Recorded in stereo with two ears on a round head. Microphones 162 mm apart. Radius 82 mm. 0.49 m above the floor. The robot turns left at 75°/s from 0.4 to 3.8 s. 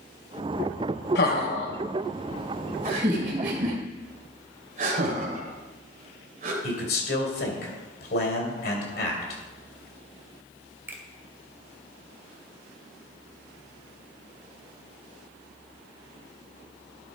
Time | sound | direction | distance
1.1 | laughter | 60° left (ahead or behind) | 2 m
6.6 | a man speaking | 55° left (ahead or behind) | 2.5 m
10.9 | a finger snap | 10° right (ahead or behind) | 1.5 m